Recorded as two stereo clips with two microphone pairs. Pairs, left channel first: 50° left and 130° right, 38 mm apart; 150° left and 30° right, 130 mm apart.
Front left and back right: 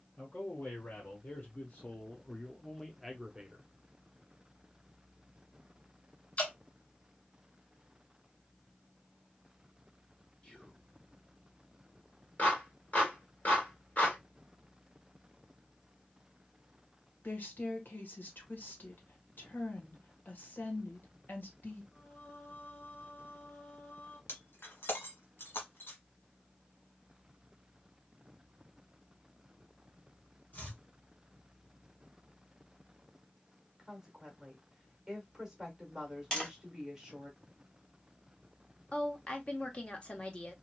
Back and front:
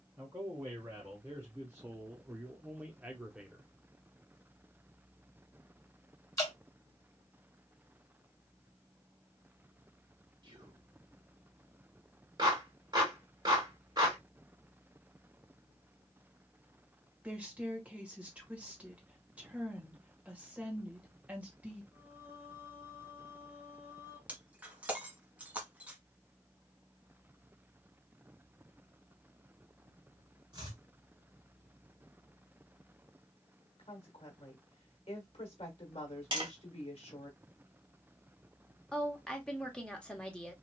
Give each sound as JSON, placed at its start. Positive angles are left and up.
{"t": 0.2, "sound": "a man speaking", "azimuth_deg": 40, "distance_m": 1.7}
{"t": 6.4, "sound": "dripping", "azimuth_deg": 90, "distance_m": 2.0}
{"t": 10.4, "sound": "whispering", "azimuth_deg": 5, "distance_m": 1.8}
{"t": 12.4, "sound": "a clap", "azimuth_deg": 20, "distance_m": 2.0}
{"t": 17.2, "sound": "a woman speaking", "azimuth_deg": 45, "distance_m": 1.4}
{"t": 21.9, "sound": "singing", "azimuth_deg": 40, "distance_m": 1.8}
{"t": 24.3, "sound": "breaking glass", "azimuth_deg": 45, "distance_m": 1.0}
{"t": 30.5, "sound": "chopping", "azimuth_deg": 20, "distance_m": 2.5}
{"t": 33.8, "sound": "a woman speaking", "azimuth_deg": 160, "distance_m": 1.2}
{"t": 36.3, "sound": "tapping", "azimuth_deg": 0, "distance_m": 1.4}
{"t": 38.9, "sound": "a woman speaking", "azimuth_deg": 70, "distance_m": 1.0}